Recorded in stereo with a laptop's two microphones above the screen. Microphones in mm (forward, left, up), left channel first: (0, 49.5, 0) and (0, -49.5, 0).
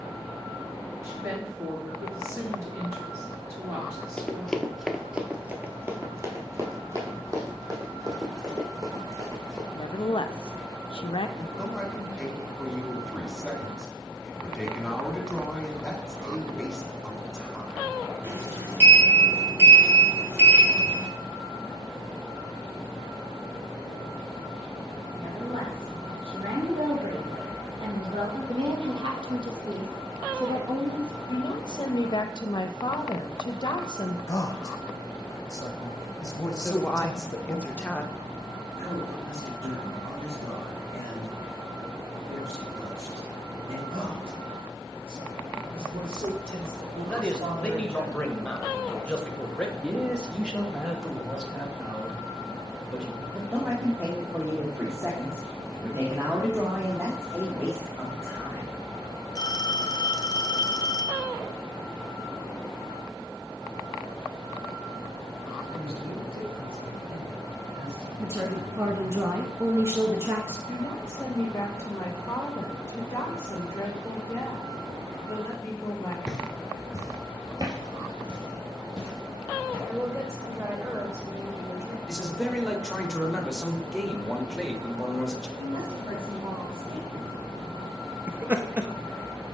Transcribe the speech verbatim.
She bent forward with assumed interest to watch the sport. Nevertheless, she went and come I can take it for you in three seconds. If we take an hour to draw in, that's a waste of time. Nevertheless, she rang the bell bravely, and the well the man had hacked him to sleep, so that only you don't send me back to my father, to Dawson. God, it's like this boy's so wise to enter town. I will ask you to on his God, and there's first. And God, this boy's so tense. Well, that is, they need not bring them out just before the break. Yes, you shall have the lost half hour. But you don't I can pay it for you in three seconds. You take an hour to draw in, that's a waste of time. It's a hard and dry, only show the tracks. Do not send me back to my father, to die some dreadful death, but let me go back. I will get some dried herbs when you do. This is very like trying to remember some game one played when one was a child. That's the person who wants to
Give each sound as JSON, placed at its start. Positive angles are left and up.
{"t": 1.0, "sound": "a woman speaking", "side_deg": -30, "distance_m": 2.5}
{"t": 4.2, "sound": "running footsteps", "side_deg": 10, "distance_m": 1.0}
{"t": 9.8, "sound": "a woman speaking", "side_deg": 60, "distance_m": 0.6}
{"t": 11.4, "sound": "a man speaking", "side_deg": -5, "distance_m": 1.4}
{"t": 18.2, "sound": "a sliding door", "side_deg": -25, "distance_m": 1.8}
{"t": 25.2, "sound": "a woman speaking", "side_deg": -80, "distance_m": 3.5}
{"t": 28.5, "sound": "a woman speaking", "side_deg": -60, "distance_m": 1.3}
{"t": 31.3, "sound": "a woman speaking", "side_deg": 50, "distance_m": 0.6}
{"t": 34.3, "sound": "a man speaking", "side_deg": 35, "distance_m": 1.0}
{"t": 36.6, "sound": "a woman speaking", "side_deg": 15, "distance_m": 0.6}
{"t": 38.8, "sound": "a man speaking", "side_deg": -60, "distance_m": 2.0}
{"t": 43.9, "sound": "a man speaking", "side_deg": -70, "distance_m": 2.5}
{"t": 47.1, "sound": "a man speaking", "side_deg": 10, "distance_m": 0.9}
{"t": 49.8, "sound": "a man speaking", "side_deg": -5, "distance_m": 1.4}
{"t": 53.3, "sound": "a man speaking", "side_deg": -20, "distance_m": 0.9}
{"t": 59.4, "sound": "a phone ringing", "side_deg": 45, "distance_m": 0.5}
{"t": 65.7, "sound": "a man speaking", "side_deg": -70, "distance_m": 4.0}
{"t": 68.2, "sound": "a woman speaking", "side_deg": -25, "distance_m": 1.0}
{"t": 70.7, "sound": "a woman speaking", "side_deg": 30, "distance_m": 1.6}
{"t": 76.3, "sound": "footsteps", "side_deg": -5, "distance_m": 0.9}
{"t": 79.9, "sound": "a woman speaking", "side_deg": -30, "distance_m": 3.0}
{"t": 82.1, "sound": "a man speaking", "side_deg": -5, "distance_m": 0.9}
{"t": 85.6, "sound": "a woman speaking", "side_deg": -70, "distance_m": 3.0}
{"t": 88.3, "sound": "laughter", "side_deg": -20, "distance_m": 0.8}